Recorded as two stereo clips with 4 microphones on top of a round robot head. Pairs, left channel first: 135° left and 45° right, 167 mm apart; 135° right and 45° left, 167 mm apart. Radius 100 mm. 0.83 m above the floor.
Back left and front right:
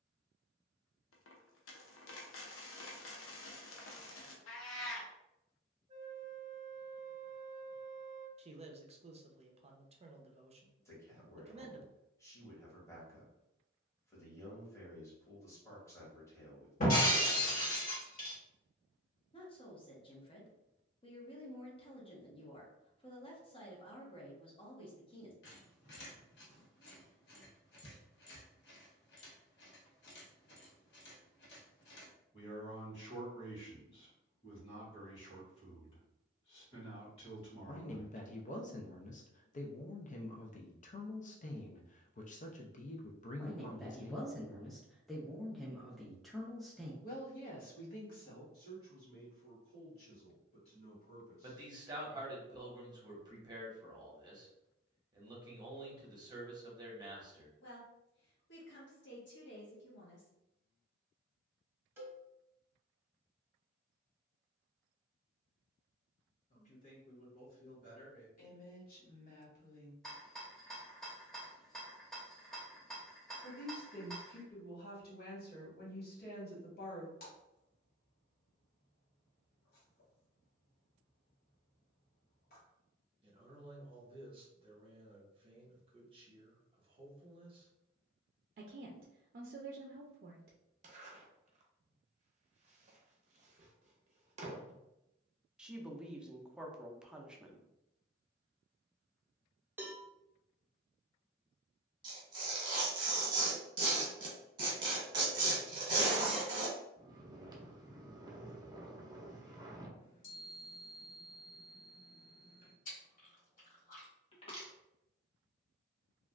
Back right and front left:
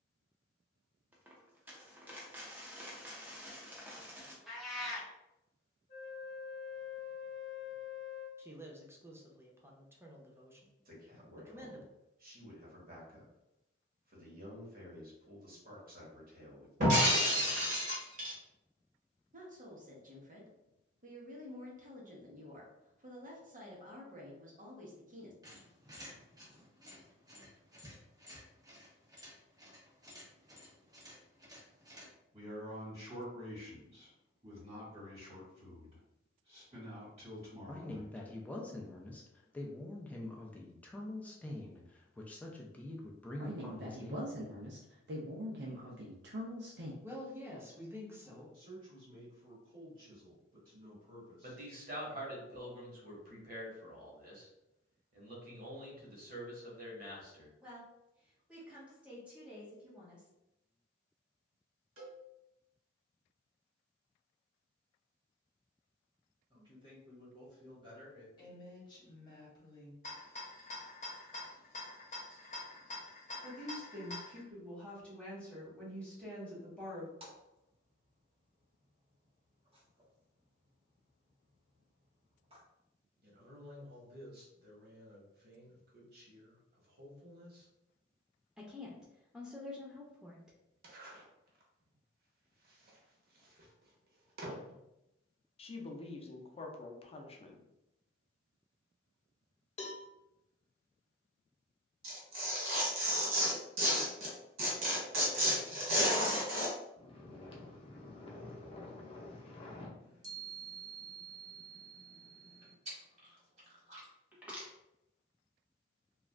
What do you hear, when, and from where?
1.1 s a dropped coin: 125° left, 0.5 m
4.5 s a cat meowing: 130° left, 0.7 m
5.9 s a flute: 105° right, 0.9 m
8.4 s a man speaking: 25° right, 0.6 m
10.8 s a man speaking: 65° left, 1.3 m
16.8 s breaking glass: 90° left, 1.2 m
19.3 s a woman speaking: 80° left, 0.9 m
25.4 s a squeak: 110° left, 0.9 m
32.3 s a man speaking: 90° left, 1.6 m
37.7 s a man speaking: 145° left, 0.5 m
43.4 s a man speaking: 50° left, 0.6 m
47.0 s a woman speaking: 115° left, 1.3 m
48.5 s a man speaking: 90° left, 1.6 m
51.4 s a man speaking: 20° left, 1.1 m
57.6 s a woman speaking: 125° left, 1.4 m
62.0 s a cowbell: 35° left, 1.3 m
66.5 s a man speaking: 100° left, 1.8 m
68.4 s a woman speaking: 160° left, 1.6 m
70.0 s a rattle: 135° right, 0.6 m
73.4 s a woman speaking: 140° left, 1.5 m
77.2 s a splash: 100° left, 1.1 m
83.2 s a man speaking: 15° left, 1.1 m
88.6 s a woman speaking: 45° right, 0.5 m
90.8 s a zipper: 10° left, 0.7 m
95.6 s a woman speaking: 125° right, 0.6 m
99.8 s a cowbell: 115° right, 0.8 m
102.0 s tearing paper: 20° left, 1.3 m
107.0 s snoring: 100° right, 0.7 m
110.0 s a chime: 90° left, 1.5 m
112.8 s chewing: 90° left, 1.5 m
114.3 s crushing: 115° left, 1.1 m